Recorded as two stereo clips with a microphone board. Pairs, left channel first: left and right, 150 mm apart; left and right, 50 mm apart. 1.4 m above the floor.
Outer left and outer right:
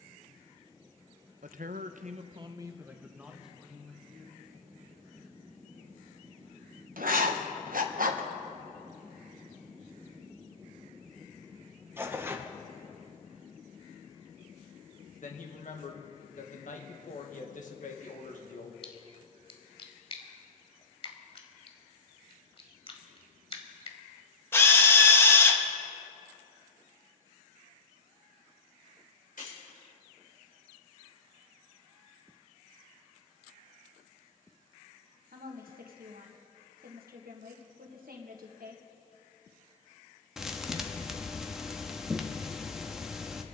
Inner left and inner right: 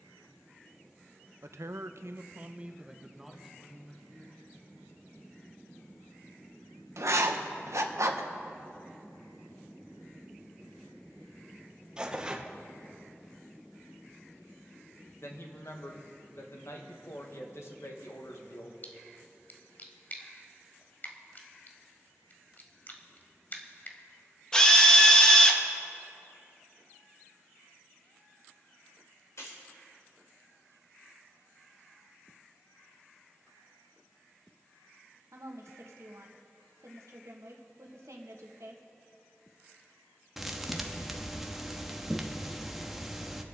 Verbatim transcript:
A terror came upon me that I could not explain. Then he remembered that the night before he had disobeyed the orders of the old lady. I'm only sixty-one, said Mister Grimley, with the same rigid face.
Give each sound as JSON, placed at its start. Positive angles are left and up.
{"t": 1.4, "sound": "a man speaking", "side_deg": -65, "distance_m": 0.8}
{"t": 7.0, "sound": "writing", "side_deg": -75, "distance_m": 1.0}
{"t": 12.0, "sound": "tearing paper", "side_deg": -15, "distance_m": 0.9}
{"t": 15.2, "sound": "a man speaking", "side_deg": 60, "distance_m": 1.6}
{"t": 18.8, "sound": "a splash", "side_deg": 40, "distance_m": 1.4}
{"t": 24.5, "sound": "a drill", "side_deg": 15, "distance_m": 1.1}
{"t": 29.4, "sound": "keys jangling", "side_deg": 75, "distance_m": 3.5}
{"t": 35.3, "sound": "a woman speaking", "side_deg": -85, "distance_m": 1.7}
{"t": 40.4, "sound": "a thud", "side_deg": -5, "distance_m": 0.9}